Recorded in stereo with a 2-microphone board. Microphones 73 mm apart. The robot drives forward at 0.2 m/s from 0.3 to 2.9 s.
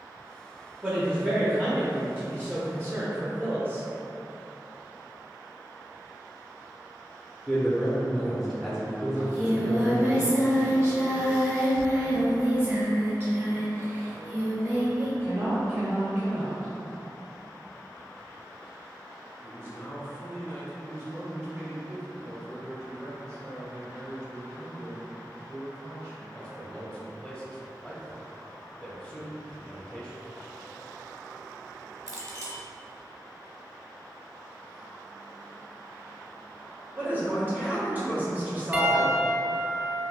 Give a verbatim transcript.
But it is very kind of you to be so concerned for Phyllis. Hear the bird notes as it goes. You are my sunshine, my only sunshine. You make me cannot, cannot, cannot. It is now fully night. It is going to be difficult for her to reconcile her marriage with England to a caution. As for lonesome places like that, they will soon be impatient. What is going to happen to us, Mister Salvin?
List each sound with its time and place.
0.8 s a woman speaking: 25° right (ahead or behind), 0.9 m
7.5 s a man speaking: centre (ahead or behind), 0.9 m
9.2 s singing: 40° right (ahead or behind), 1.8 m
15.2 s a woman speaking: 35° right (ahead or behind), 1.1 m
19.4 s a man speaking: 30° left (ahead or behind), 1.5 m
20.8 s a man speaking: 45° right (ahead or behind), 1.5 m
26.3 s a man speaking: 5° left (ahead or behind), 0.7 m
32.1 s a clink: 45° right (ahead or behind), 0.9 m
37.0 s a woman speaking: 25° right (ahead or behind), 1.5 m
38.7 s a piano: 35° right (ahead or behind), 0.6 m